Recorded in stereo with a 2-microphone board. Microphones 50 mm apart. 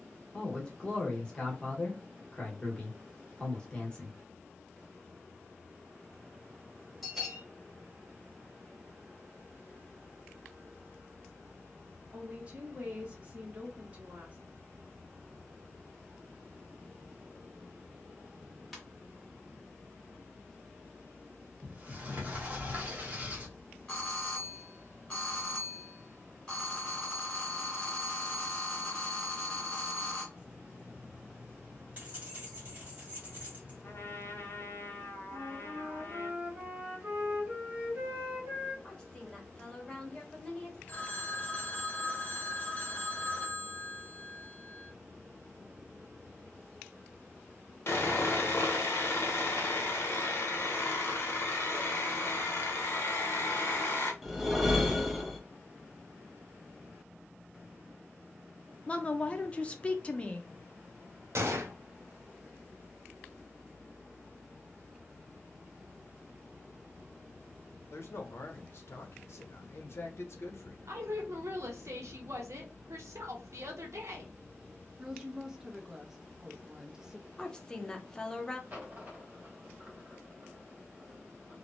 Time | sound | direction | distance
0.3 | a man speaking | 15° left (ahead or behind) | 1.1 m
7.0 | a bell | centre (ahead or behind) | 1.3 m
12.1 | a woman speaking | 25° right (ahead or behind) | 1.3 m
18.7 | a ringtone | centre (ahead or behind) | 1.1 m
21.6 | a sliding door | 30° right (ahead or behind) | 0.9 m
23.9 | a doorbell | 20° left (ahead or behind) | 1.6 m
30.4 | keys jangling | 35° right (ahead or behind) | 1.4 m
33.8 | a trumpet | 50° left (ahead or behind) | 0.5 m
35.3 | a flute | 35° right (ahead or behind) | 1.3 m
38.8 | a woman speaking | 15° left (ahead or behind) | 1.2 m
40.9 | a phone ringing | 30° left (ahead or behind) | 0.6 m
47.9 | sawing | 55° left (ahead or behind) | 0.7 m
54.2 | a whoosh | 5° right (ahead or behind) | 0.6 m
58.9 | a woman speaking | 25° left (ahead or behind) | 0.5 m
61.4 | a gunshot | 65° right (ahead or behind) | 0.5 m
67.9 | a man speaking | 55° left (ahead or behind) | 0.7 m
70.9 | a woman speaking | 65° right (ahead or behind) | 0.7 m
75.0 | a woman speaking | 10° right (ahead or behind) | 0.6 m
77.4 | a woman speaking | 15° left (ahead or behind) | 0.6 m
78.7 | a dropped coin | 35° right (ahead or behind) | 1.3 m